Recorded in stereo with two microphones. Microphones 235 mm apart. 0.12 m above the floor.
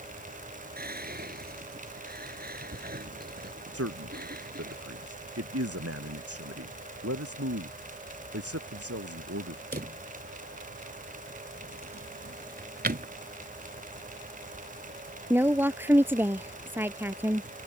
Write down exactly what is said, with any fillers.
Certainly, said the priest. It is a man in extremity. Let us move. They set themselves in order. No walk for me today, sighed Catherine.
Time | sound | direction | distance
0.8 | whispering | 40° right (ahead or behind) | ?
3.7 | a man speaking | 80° right | ?
9.7 | a drawer | 40° right (ahead or behind) | ?
15.3 | a woman speaking | 10° right (ahead or behind) | ?